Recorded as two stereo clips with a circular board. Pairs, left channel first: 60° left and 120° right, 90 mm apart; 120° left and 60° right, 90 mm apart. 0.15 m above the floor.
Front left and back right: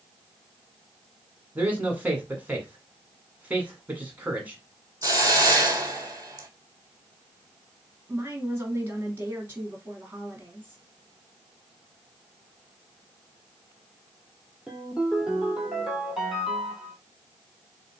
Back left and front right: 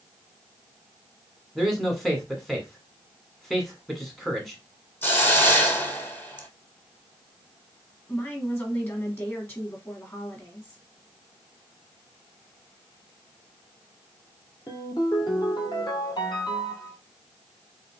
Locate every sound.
1.6 s a man speaking: 155° right, 1.3 m
5.0 s a hiss: 170° right, 1.1 m
8.1 s a woman speaking: straight behind, 2.5 m
14.7 s a ringtone: 160° left, 1.9 m